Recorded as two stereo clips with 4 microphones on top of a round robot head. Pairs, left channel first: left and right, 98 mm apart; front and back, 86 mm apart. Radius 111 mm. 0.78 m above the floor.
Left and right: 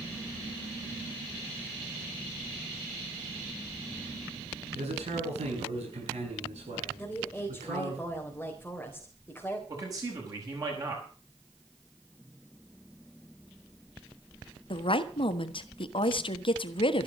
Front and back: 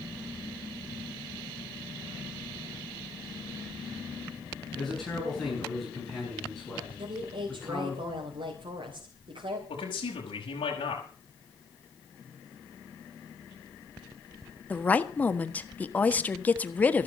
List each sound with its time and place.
4.8 s a man speaking: 85° right, 8 m
7.0 s a woman speaking: 165° left, 4 m
9.7 s a man speaking: 30° right, 5.5 m
14.7 s a woman speaking: 70° left, 1.5 m